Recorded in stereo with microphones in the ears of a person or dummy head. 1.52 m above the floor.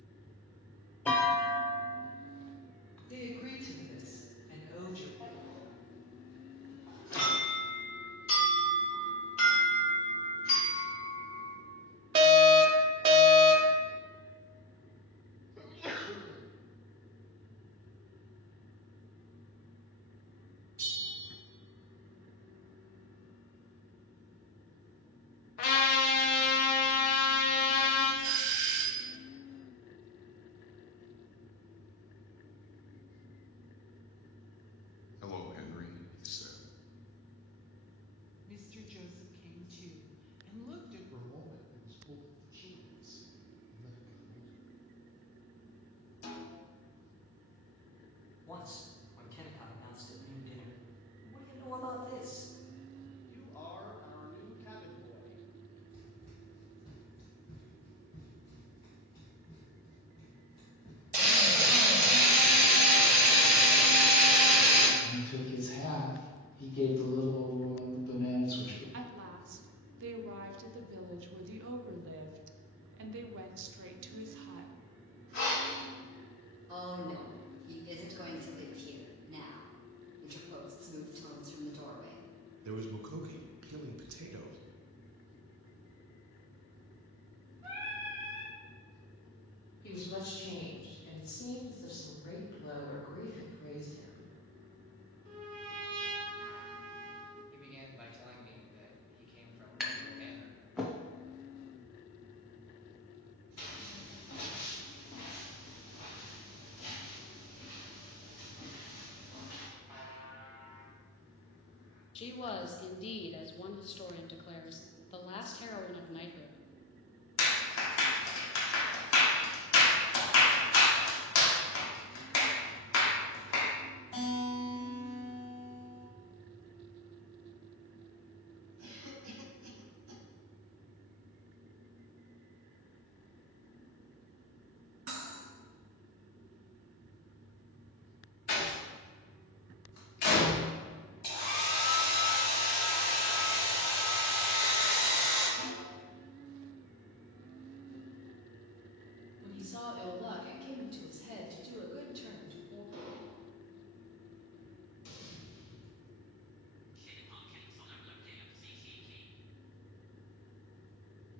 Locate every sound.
1.1 s a clunk: 10° left (ahead or behind), 0.7 m
3.1 s a woman speaking: 35° left (ahead or behind), 2.5 m
5.2 s a drawer: 10° left (ahead or behind), 2.5 m
7.2 s an alarm: 35° left (ahead or behind), 2 m
12.2 s a fire alarm: 30° right (ahead or behind), 0.6 m
15.6 s a sneeze: centre (ahead or behind), 0.6 m
20.8 s a bell: 15° right (ahead or behind), 2.5 m
25.6 s a trumpet: 45° left (ahead or behind), 0.8 m
28.2 s a doorbell: 65° right (ahead or behind), 0.6 m
35.2 s a man speaking: 55° left (ahead or behind), 0.7 m
38.5 s a woman speaking: 5° right (ahead or behind), 0.8 m
41.1 s a man speaking: 15° right (ahead or behind), 0.6 m
46.2 s a snare drum: 70° left (ahead or behind), 1.4 m
48.5 s a man speaking: 15° left (ahead or behind), 1.7 m
53.3 s a man speaking: 15° left (ahead or behind), 1.2 m
55.9 s running footsteps: 20° right (ahead or behind), 1.6 m; by 62.1 s 30° left (ahead or behind), 4 m
61.1 s a drill: 10° right (ahead or behind), 2.5 m
65.0 s a woman speaking: 50° left (ahead or behind), 1.8 m
68.9 s a woman speaking: 65° right (ahead or behind), 0.7 m
75.3 s breathing: 35° left (ahead or behind), 1.7 m
76.7 s a woman speaking: 25° right (ahead or behind), 1.8 m
82.7 s a man speaking: 80° right, 0.8 m
87.6 s singing: 15° right (ahead or behind), 1.9 m
89.8 s a woman speaking: 50° left (ahead or behind), 1.6 m
95.2 s a trumpet: 40° right (ahead or behind), 2.5 m
97.5 s a man speaking: 5° right (ahead or behind), 1.6 m
99.8 s tapping: centre (ahead or behind), 0.7 m
103.6 s footsteps: 15° left (ahead or behind), 1.5 m; by 109.7 s 35° left (ahead or behind), 5 m
109.9 s a buzzer: 10° right (ahead or behind), 2 m
112.2 s a woman speaking: 30° left (ahead or behind), 0.6 m
117.4 s a clap: 70° left (ahead or behind), 1.3 m
124.1 s a guitar: 30° left (ahead or behind), 1.0 m
128.8 s a cough: 85° right, 1.6 m
135.1 s cutlery clinking: 40° right (ahead or behind), 0.9 m
138.5 s a door slam: 50° left (ahead or behind), 1.0 m
141.2 s a hair dryer: 20° left (ahead or behind), 1.4 m
145.6 s a snare drum: 45° right (ahead or behind), 1.5 m
149.4 s a woman speaking: 55° right (ahead or behind), 1.8 m
152.9 s an explosion: 80° right, 1.3 m
155.1 s an explosion: 60° left (ahead or behind), 1.3 m
157.0 s whispering: 5° right (ahead or behind), 0.9 m